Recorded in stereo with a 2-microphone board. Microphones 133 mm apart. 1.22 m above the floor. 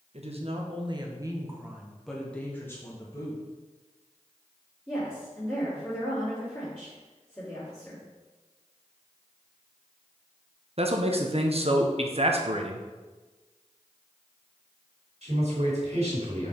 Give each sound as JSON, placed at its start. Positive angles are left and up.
{"t": 0.1, "sound": "a woman speaking", "side_deg": -55, "distance_m": 1.3}
{"t": 4.9, "sound": "a woman speaking", "side_deg": 15, "distance_m": 3.0}
{"t": 10.8, "sound": "a man speaking", "side_deg": -50, "distance_m": 0.8}
{"t": 15.2, "sound": "a man speaking", "side_deg": -55, "distance_m": 3.5}